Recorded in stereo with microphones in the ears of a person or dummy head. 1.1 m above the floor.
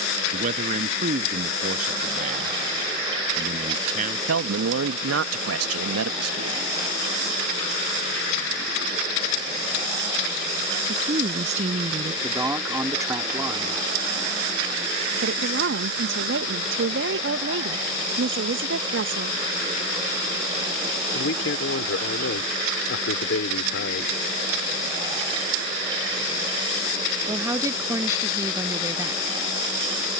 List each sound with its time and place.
0.3 s a man speaking: 40° right (ahead or behind)
4.3 s a man speaking: 90° right
10.9 s a woman speaking: 35° right (ahead or behind)
12.2 s a man speaking: 15° right (ahead or behind)
15.2 s a woman speaking: 65° right (ahead or behind)
21.1 s a man speaking: 65° left (ahead or behind)
27.3 s a woman speaking: 10° right (ahead or behind)